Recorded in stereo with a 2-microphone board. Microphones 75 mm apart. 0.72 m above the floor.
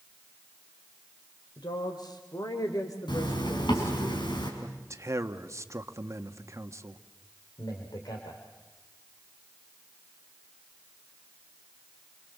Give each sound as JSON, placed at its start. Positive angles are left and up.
{"t": 1.6, "sound": "a woman speaking", "side_deg": 70, "distance_m": 2.5}
{"t": 3.1, "sound": "a zipper", "side_deg": 80, "distance_m": 6.5}
{"t": 4.6, "sound": "a man speaking", "side_deg": -40, "distance_m": 1.5}
{"t": 7.6, "sound": "a man speaking", "side_deg": 60, "distance_m": 3.5}